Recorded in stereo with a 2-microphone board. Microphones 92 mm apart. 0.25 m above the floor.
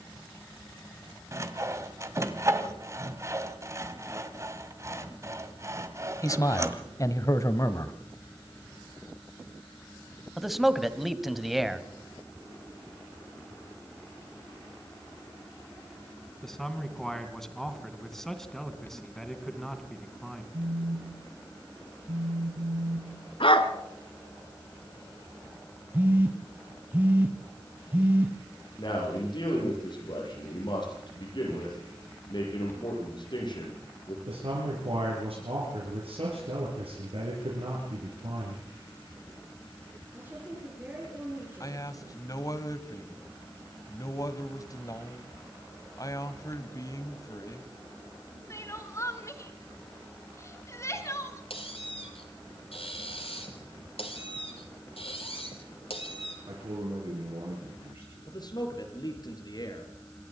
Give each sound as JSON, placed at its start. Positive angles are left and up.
{"t": 1.3, "sound": "sawing", "side_deg": -30, "distance_m": 1.6}
{"t": 6.2, "sound": "a man speaking", "side_deg": 35, "distance_m": 1.1}
{"t": 10.4, "sound": "a man speaking", "side_deg": 0, "distance_m": 1.2}
{"t": 16.4, "sound": "a man speaking", "side_deg": 5, "distance_m": 2.5}
{"t": 20.5, "sound": "a phone buzzing", "side_deg": -65, "distance_m": 3.5}
{"t": 23.4, "sound": "a dog barking", "side_deg": 70, "distance_m": 1.4}
{"t": 25.9, "sound": "a phone buzzing", "side_deg": -20, "distance_m": 2.0}
{"t": 28.8, "sound": "a man speaking", "side_deg": 50, "distance_m": 8.0}
{"t": 34.3, "sound": "a man speaking", "side_deg": -75, "distance_m": 6.0}
{"t": 40.1, "sound": "a woman speaking", "side_deg": -20, "distance_m": 6.0}
{"t": 41.6, "sound": "a man speaking", "side_deg": 40, "distance_m": 1.5}
{"t": 48.5, "sound": "crying", "side_deg": 30, "distance_m": 2.0}
{"t": 51.5, "sound": "a squeak", "side_deg": 80, "distance_m": 3.0}
{"t": 56.5, "sound": "a man speaking", "side_deg": -60, "distance_m": 5.5}
{"t": 58.3, "sound": "a man speaking", "side_deg": 45, "distance_m": 4.5}